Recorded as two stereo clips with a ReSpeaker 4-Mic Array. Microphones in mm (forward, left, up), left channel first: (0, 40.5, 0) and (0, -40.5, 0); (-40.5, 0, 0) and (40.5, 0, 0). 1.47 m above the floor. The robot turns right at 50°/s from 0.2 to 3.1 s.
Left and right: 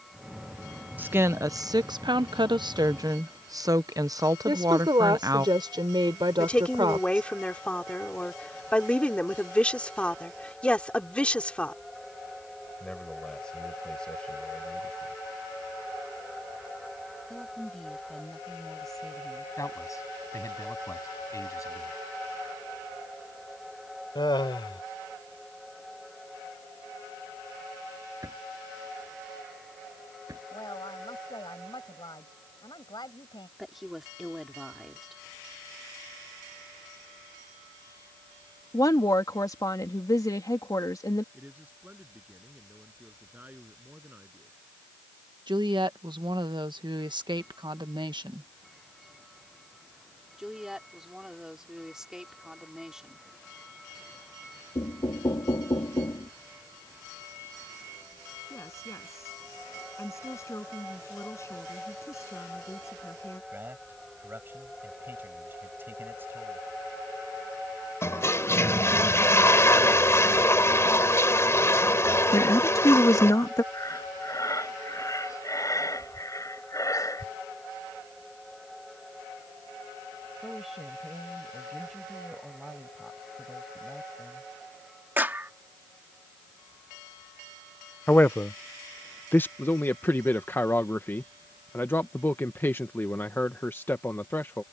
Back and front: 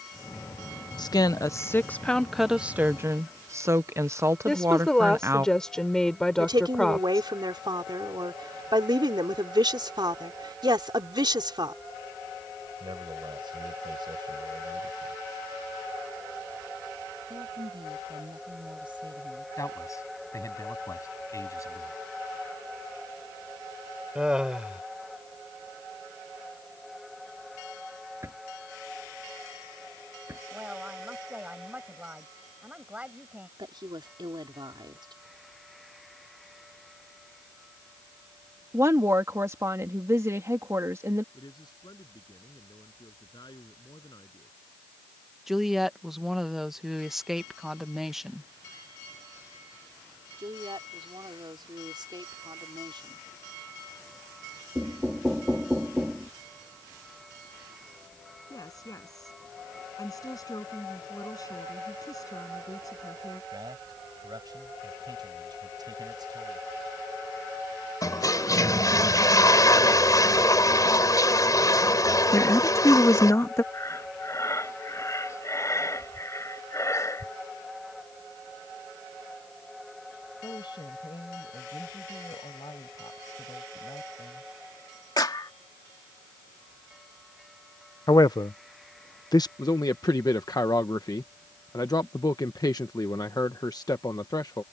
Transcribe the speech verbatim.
Skin a six-pound cut of sturgeon, soak in salted this water for an hour. This was the last suggestion made by Doctor By taking Croft. them away from their father, or by leaving them with a vicious father. Yes, a vicious father. Nevertheless, we will place that for your legacy. Philip and Dee had nothing more to say to him. Doubtless, they had deliquesced ages ago. Uh. Well, I must say I'm much obliged, and I'm glad you came. But he was ill-advised. One war correspondent who visited headquarters in the... It is a splendid beginning, and no one feels the value of it more than I do. Juliet was one of those who escaped condemnation. Juliet was one of those who escaped condemnation. Yes, yes. And still stroking his little shoulder, he kissed her on the roots of her hair. Wrath, corruption, and patronage had taken its toll. Their attitude was not the... There was champagne, or ginger beer, or lollipops for those who liked them. However, this was only a pretty bit of chirography, and I dropped the book impatiently when I heard her step on the threshold.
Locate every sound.
1.0 s a woman speaking: 155° right; by 5.5 s 50° right
4.5 s a woman speaking: 100° right
6.4 s a woman speaking: 15° left
12.8 s a man speaking: 10° left
17.3 s a woman speaking: 5° left
19.6 s a man speaking: 135° left
24.1 s laughter: 80° left
28.2 s a drawer: 50° right
30.5 s a woman speaking: 75° left
33.6 s a woman speaking: straight ahead
38.7 s a woman speaking: 50° left
41.3 s a man speaking: 155° right
45.5 s a woman speaking: 85° right
50.4 s a woman speaking: 5° right
54.8 s knocking: 80° left
58.5 s a woman speaking: 145° left
63.5 s a man speaking: 30° right
68.0 s a toilet flushing: 145° left
72.3 s a woman speaking: 130° left
73.7 s breathing: 135° left
80.4 s a woman speaking: 175° right
85.2 s a clap: 150° right
88.1 s a man speaking: 155° left
89.6 s a man speaking: 150° left